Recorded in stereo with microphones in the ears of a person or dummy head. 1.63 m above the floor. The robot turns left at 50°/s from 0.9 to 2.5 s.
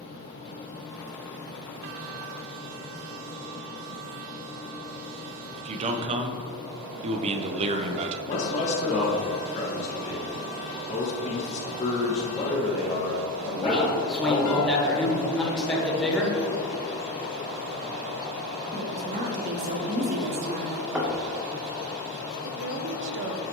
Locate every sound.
5.6 s a man speaking: 35° right (ahead or behind), 0.6 m
8.3 s a man speaking: 35° left (ahead or behind), 1.7 m
13.6 s a man speaking: centre (ahead or behind), 1.4 m
18.7 s a woman speaking: 40° right (ahead or behind), 1.0 m
20.9 s knocking: 5° right (ahead or behind), 0.6 m
22.4 s a woman speaking: 65° right (ahead or behind), 0.6 m